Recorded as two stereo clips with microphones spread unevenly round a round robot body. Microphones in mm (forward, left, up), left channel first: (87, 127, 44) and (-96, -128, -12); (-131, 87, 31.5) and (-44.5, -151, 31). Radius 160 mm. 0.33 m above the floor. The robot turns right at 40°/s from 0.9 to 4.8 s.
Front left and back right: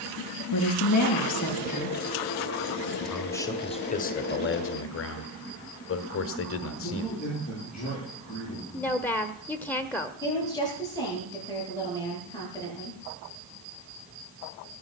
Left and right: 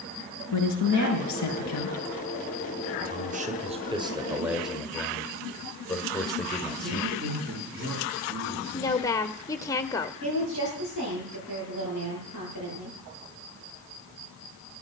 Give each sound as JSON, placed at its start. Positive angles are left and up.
{"t": 0.5, "sound": "a woman speaking", "azimuth_deg": 90, "distance_m": 4.5}
{"t": 3.0, "sound": "a man speaking", "azimuth_deg": -45, "distance_m": 1.5}
{"t": 6.8, "sound": "a man speaking", "azimuth_deg": -15, "distance_m": 7.5}
{"t": 8.7, "sound": "a woman speaking", "azimuth_deg": 160, "distance_m": 1.1}
{"t": 10.2, "sound": "a woman speaking", "azimuth_deg": -25, "distance_m": 10.0}